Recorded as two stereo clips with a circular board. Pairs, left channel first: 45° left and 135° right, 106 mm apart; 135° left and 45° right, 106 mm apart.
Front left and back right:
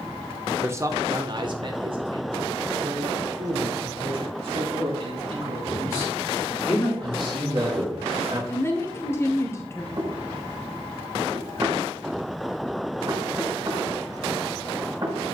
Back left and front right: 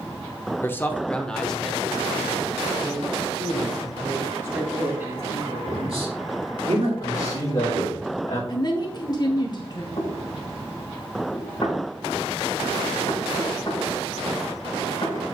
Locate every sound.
0.6 s a man speaking: straight behind, 0.9 m; by 5.6 s 120° right, 3.5 m
5.7 s a man speaking: 15° right, 5.5 m
7.0 s a man speaking: straight behind, 3 m
8.5 s a woman speaking: 100° left, 1.0 m
10.0 s knocking: 175° left, 3.5 m